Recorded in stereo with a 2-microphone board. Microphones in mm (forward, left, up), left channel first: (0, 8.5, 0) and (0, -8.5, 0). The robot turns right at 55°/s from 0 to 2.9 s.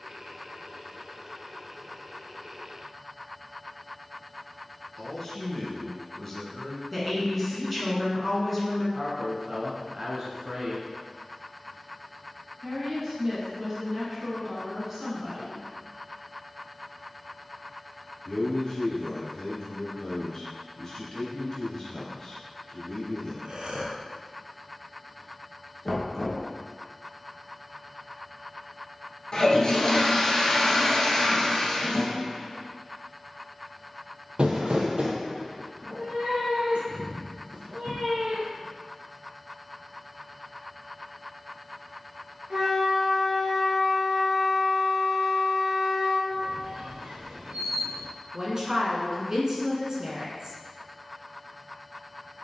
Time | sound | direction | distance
5.0 | a man speaking | 20° left (ahead or behind) | 1.1 m
6.9 | a woman speaking | centre (ahead or behind) | 1.2 m
8.9 | a man speaking | 25° right (ahead or behind) | 1.2 m
12.6 | a woman speaking | 25° right (ahead or behind) | 1.5 m
18.2 | a man speaking | 40° left (ahead or behind) | 1.8 m
23.4 | breathing | 75° right (ahead or behind) | 0.9 m
25.9 | knocking | 10° left (ahead or behind) | 1.2 m
29.3 | a toilet flushing | 40° left (ahead or behind) | 1.2 m
34.4 | crumpling | 80° right | 0.9 m
35.8 | a cat meowing | 85° right | 1.0 m
42.5 | a flute | 55° right (ahead or behind) | 1.5 m
46.3 | a squeak | 85° right | 0.7 m
48.3 | a woman speaking | 35° right (ahead or behind) | 1.3 m